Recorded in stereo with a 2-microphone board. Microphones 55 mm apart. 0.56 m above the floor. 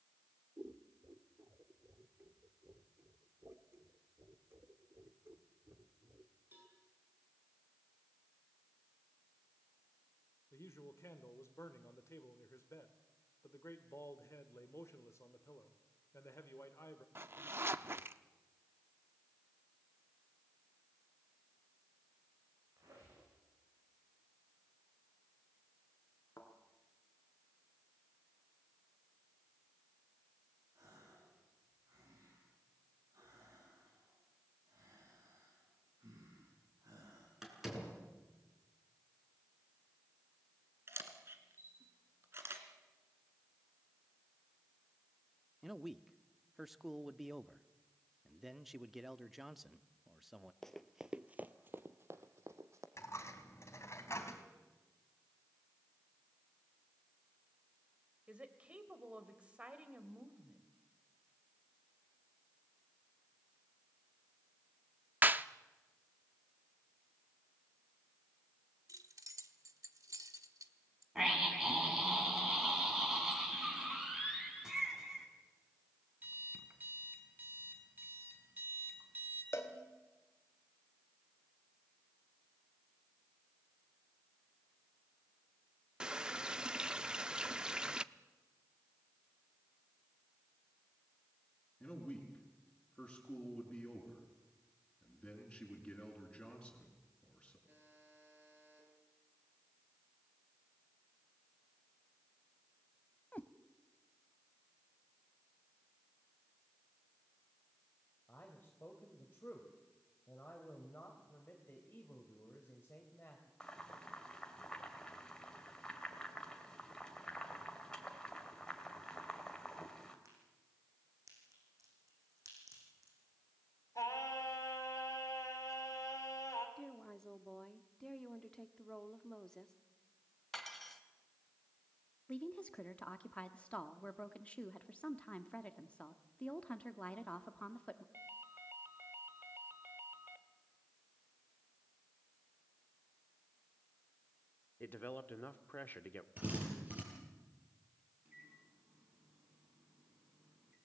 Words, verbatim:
The usual candle was burning on the table near his bed, but the great bald head lay motionless on the pillow, and the heavy white eyebrows... In a week, her school would be over, and then she would get Elder Johnson, or someone... Is it capable of exciting a movement? In a week, her school would be over, and then she would get Elder Johnson, or so. Hmm. I have spoken the truth, and I will not permit the evildoers in Saint Matthew. Dear wise old boy, dare you undertake the role of Moses? Leaving his critter to occupy the stall where Broken Shoe had for some time fretted himself, the old hunter glided off upon the foot... It developed enough pressure to get...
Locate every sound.
0.6 s scissors: 45° right (ahead or behind), 1.4 m
6.5 s a cowbell: 40° right (ahead or behind), 5 m
10.5 s a man speaking: 55° left (ahead or behind), 1.4 m
17.1 s a zipper: 40° right (ahead or behind), 0.7 m
22.8 s a squeak: 65° right (ahead or behind), 8.5 m
26.4 s a thud: 55° left (ahead or behind), 3 m
30.8 s a gasp: 70° right (ahead or behind), 7 m
37.4 s a door slam: 5° right (ahead or behind), 5 m
40.9 s a camera shutter: 45° right (ahead or behind), 2 m
45.6 s a man speaking: centre (ahead or behind), 0.6 m
50.6 s running footsteps: 5° left (ahead or behind), 0.7 m; by 52.9 s 60° right (ahead or behind), 1.6 m
53.0 s a dropped coin: 55° left (ahead or behind), 2.5 m
58.3 s a woman speaking: 20° right (ahead or behind), 2 m
65.2 s a clap: 30° right (ahead or behind), 0.6 m
68.9 s keys jangling: 70° right (ahead or behind), 1.2 m
71.2 s a scream: 10° right (ahead or behind), 5.5 m
76.2 s an alarm clock: 35° right (ahead or behind), 2.5 m
79.5 s a cowbell: 50° left (ahead or behind), 2.5 m
86.0 s a running tap: 15° right (ahead or behind), 0.5 m
91.8 s a man speaking: 10° left (ahead or behind), 5.5 m
97.7 s a buzzer: 35° right (ahead or behind), 7.5 m
103.3 s a cat meowing: 30° left (ahead or behind), 0.6 m
108.3 s a man speaking: 30° left (ahead or behind), 2.5 m
113.6 s boiling: 10° left (ahead or behind), 2.5 m
120.2 s a crack: 65° right (ahead or behind), 7.5 m
124.0 s singing: 65° left (ahead or behind), 3.5 m
126.8 s a woman speaking: 15° left (ahead or behind), 1.1 m
130.5 s cutlery clinking: 5° left (ahead or behind), 1.9 m
132.3 s a woman speaking: 25° left (ahead or behind), 1.1 m
138.1 s a ringtone: 40° right (ahead or behind), 1.0 m
144.8 s a man speaking: 35° left (ahead or behind), 1.0 m
146.4 s a drill: 30° right (ahead or behind), 7.5 m
148.2 s a microwave: 25° right (ahead or behind), 4.5 m